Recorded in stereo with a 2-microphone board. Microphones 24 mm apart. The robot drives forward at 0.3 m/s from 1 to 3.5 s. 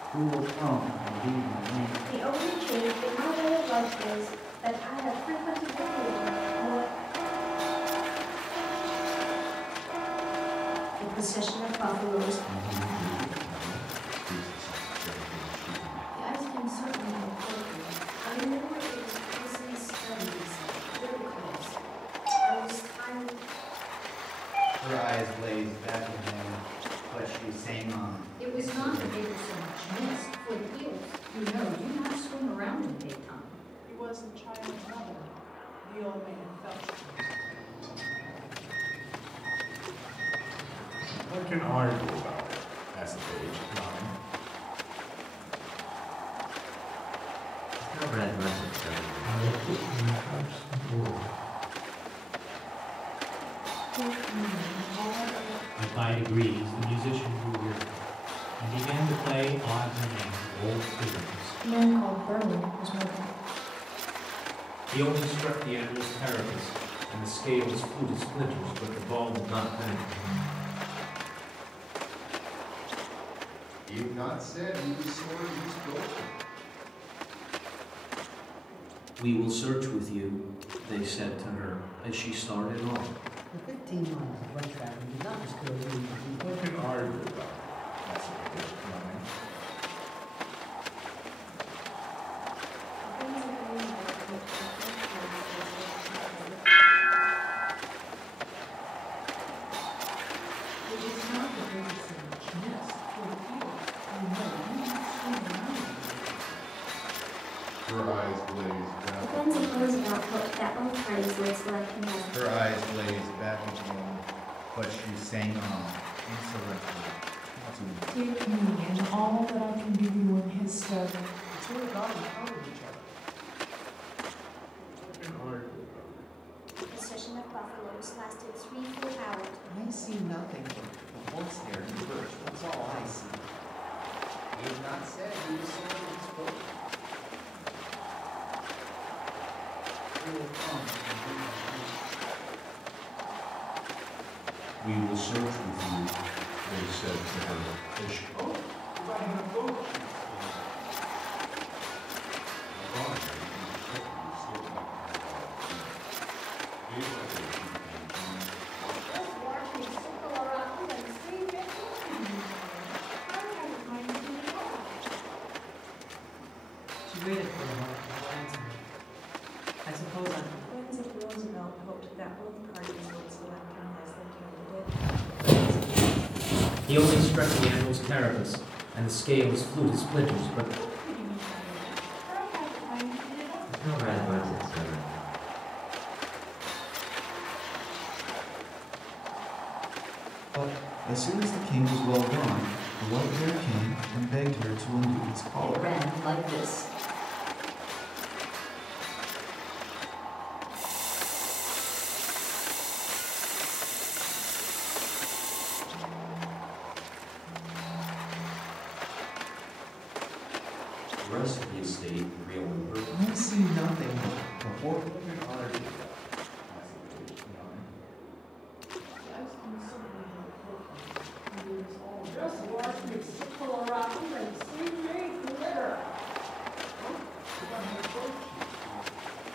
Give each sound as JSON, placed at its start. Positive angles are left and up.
{"t": 0.1, "sound": "a man speaking", "side_deg": -20, "distance_m": 1.3}
{"t": 2.1, "sound": "a woman speaking", "side_deg": -15, "distance_m": 1.3}
{"t": 5.8, "sound": "a buzzer", "side_deg": -60, "distance_m": 2.5}
{"t": 11.0, "sound": "a woman speaking", "side_deg": 15, "distance_m": 2.5}
{"t": 12.5, "sound": "a man speaking", "side_deg": -60, "distance_m": 3.0}
{"t": 16.1, "sound": "a woman speaking", "side_deg": 20, "distance_m": 2.0}
{"t": 18.2, "sound": "a woman speaking", "side_deg": -5, "distance_m": 2.5}
{"t": 22.3, "sound": "a cat meowing", "side_deg": 15, "distance_m": 1.0}
{"t": 24.8, "sound": "a man speaking", "side_deg": 45, "distance_m": 2.0}
{"t": 28.4, "sound": "a woman speaking", "side_deg": -60, "distance_m": 2.5}
{"t": 33.9, "sound": "a woman speaking", "side_deg": -30, "distance_m": 1.1}
{"t": 37.0, "sound": "a microwave", "side_deg": -70, "distance_m": 2.5}
{"t": 41.3, "sound": "a man speaking", "side_deg": -5, "distance_m": 1.0}
{"t": 47.8, "sound": "a man speaking", "side_deg": -20, "distance_m": 1.5}
{"t": 49.2, "sound": "a man speaking", "side_deg": -45, "distance_m": 3.0}
{"t": 53.9, "sound": "a woman speaking", "side_deg": -65, "distance_m": 3.0}
{"t": 55.8, "sound": "a man speaking", "side_deg": -40, "distance_m": 2.5}
{"t": 61.6, "sound": "a woman speaking", "side_deg": 10, "distance_m": 1.6}
{"t": 64.9, "sound": "a man speaking", "side_deg": -50, "distance_m": 2.0}
{"t": 70.1, "sound": "a ringtone", "side_deg": -20, "distance_m": 1.4}
{"t": 73.9, "sound": "a man speaking", "side_deg": 10, "distance_m": 2.0}
{"t": 79.2, "sound": "a man speaking", "side_deg": -20, "distance_m": 1.4}
{"t": 83.5, "sound": "a man speaking", "side_deg": 25, "distance_m": 1.2}
{"t": 86.4, "sound": "a man speaking", "side_deg": 25, "distance_m": 1.7}
{"t": 93.0, "sound": "a woman speaking", "side_deg": 25, "distance_m": 3.0}
{"t": 96.7, "sound": "a bell", "side_deg": 35, "distance_m": 1.1}
{"t": 100.9, "sound": "a woman speaking", "side_deg": -50, "distance_m": 1.8}
{"t": 107.9, "sound": "a man speaking", "side_deg": -35, "distance_m": 2.0}
{"t": 109.2, "sound": "a woman speaking", "side_deg": 20, "distance_m": 2.5}
{"t": 112.3, "sound": "a man speaking", "side_deg": -20, "distance_m": 1.1}
{"t": 118.1, "sound": "a woman speaking", "side_deg": -40, "distance_m": 1.4}
{"t": 121.5, "sound": "a woman speaking", "side_deg": 20, "distance_m": 1.2}
{"t": 125.0, "sound": "a man speaking", "side_deg": 25, "distance_m": 2.5}
{"t": 126.8, "sound": "a woman speaking", "side_deg": 25, "distance_m": 1.2}
{"t": 129.7, "sound": "a man speaking", "side_deg": 40, "distance_m": 1.5}
{"t": 134.6, "sound": "a man speaking", "side_deg": -25, "distance_m": 1.2}
{"t": 140.2, "sound": "a man speaking", "side_deg": -20, "distance_m": 0.9}
{"t": 144.8, "sound": "a man speaking", "side_deg": 20, "distance_m": 1.5}
{"t": 148.3, "sound": "a man speaking", "side_deg": -55, "distance_m": 2.5}
{"t": 152.7, "sound": "a man speaking", "side_deg": 25, "distance_m": 2.5}
{"t": 159.1, "sound": "a woman speaking", "side_deg": 35, "distance_m": 1.8}
{"t": 161.7, "sound": "a woman speaking", "side_deg": -65, "distance_m": 2.5}
{"t": 167.1, "sound": "a man speaking", "side_deg": -40, "distance_m": 1.6}
{"t": 170.6, "sound": "a woman speaking", "side_deg": 35, "distance_m": 1.8}
{"t": 174.9, "sound": "running footsteps", "side_deg": 80, "distance_m": 0.8}
{"t": 176.9, "sound": "a man speaking", "side_deg": -15, "distance_m": 1.5}
{"t": 180.7, "sound": "a woman speaking", "side_deg": -40, "distance_m": 1.8}
{"t": 183.7, "sound": "a man speaking", "side_deg": -45, "distance_m": 3.0}
{"t": 190.6, "sound": "a man speaking", "side_deg": 20, "distance_m": 1.0}
{"t": 195.6, "sound": "a man speaking", "side_deg": 20, "distance_m": 2.0}
{"t": 200.7, "sound": "a running tap", "side_deg": -20, "distance_m": 0.7}
{"t": 205.9, "sound": "a phone buzzing", "side_deg": -75, "distance_m": 2.0}
{"t": 211.2, "sound": "a man speaking", "side_deg": 35, "distance_m": 2.0}
{"t": 213.1, "sound": "a man speaking", "side_deg": -30, "distance_m": 1.3}
{"t": 215.1, "sound": "a man speaking", "side_deg": -55, "distance_m": 2.5}
{"t": 219.2, "sound": "a woman speaking", "side_deg": -60, "distance_m": 2.5}
{"t": 222.3, "sound": "a woman speaking", "side_deg": -60, "distance_m": 2.5}
{"t": 227.0, "sound": "a man speaking", "side_deg": 35, "distance_m": 1.4}